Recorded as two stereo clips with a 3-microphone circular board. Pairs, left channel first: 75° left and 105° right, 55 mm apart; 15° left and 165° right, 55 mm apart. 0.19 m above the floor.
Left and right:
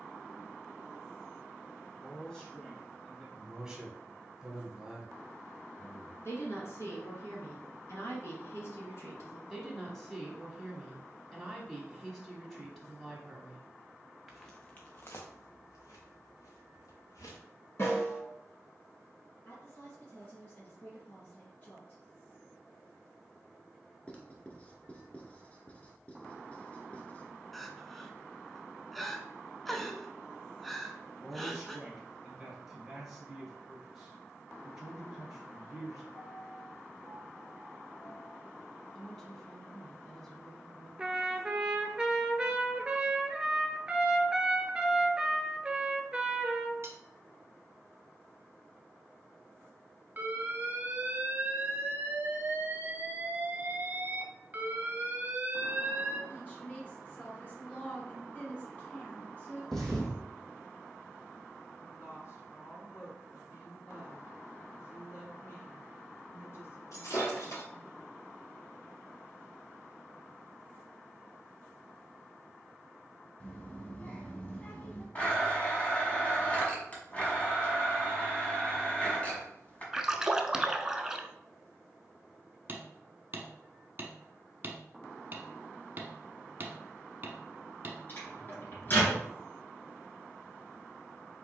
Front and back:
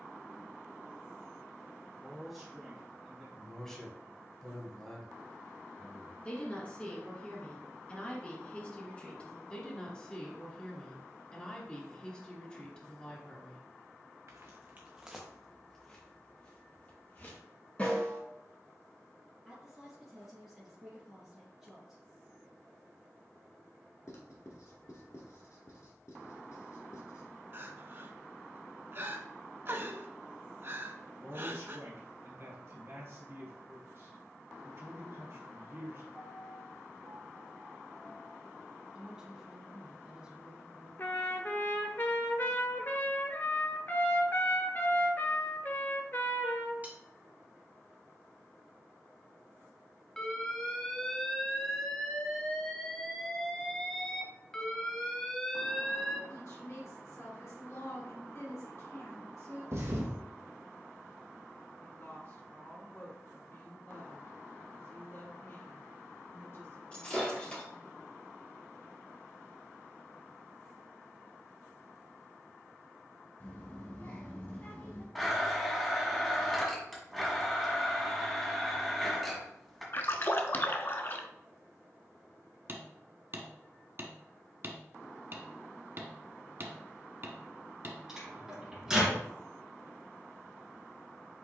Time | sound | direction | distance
1.9 | a man speaking | 115° left | 1.4 m
3.4 | a man speaking | 50° right | 1.5 m
6.2 | a woman speaking | 75° left | 1.9 m
9.5 | a woman speaking | 15° right | 1.0 m
14.3 | footsteps | 165° left | 0.9 m
17.8 | a snare drum | 70° left | 2.5 m
19.4 | a woman speaking | 115° left | 2 m
24.1 | writing | 10° left | 1.1 m
27.5 | crying | 160° left | 0.6 m
31.1 | a man speaking | 170° left | 2.5 m
36.1 | a piano | 135° left | 2 m
39.0 | a woman speaking | 145° left | 1.5 m
41.0 | a trumpet | 30° right | 0.7 m
46.8 | cutlery clinking | 120° right | 0.8 m
50.2 | an alarm | 60° right | 0.9 m
56.3 | a woman speaking | 15° left | 2 m
59.7 | a thud | 155° left | 1.4 m
61.8 | a woman speaking | 50° left | 2.5 m
66.9 | breaking glass | 85° left | 2.5 m
73.4 | a child speaking | 35° left | 0.9 m
75.2 | a blender | 100° left | 1.4 m
79.9 | a splash | 25° right | 0.5 m
82.7 | hammering | 140° right | 0.8 m
88.1 | a microwave | 120° left | 2.5 m